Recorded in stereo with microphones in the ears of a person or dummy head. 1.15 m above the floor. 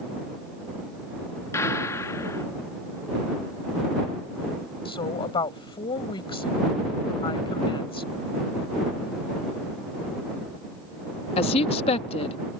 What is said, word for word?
So about four weeks ago, I commenced. As he expected,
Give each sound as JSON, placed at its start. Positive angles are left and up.
{"t": 1.5, "sound": "a gunshot", "side_deg": 10}
{"t": 4.8, "sound": "a woman speaking", "side_deg": 30}
{"t": 11.4, "sound": "a woman speaking", "side_deg": 30}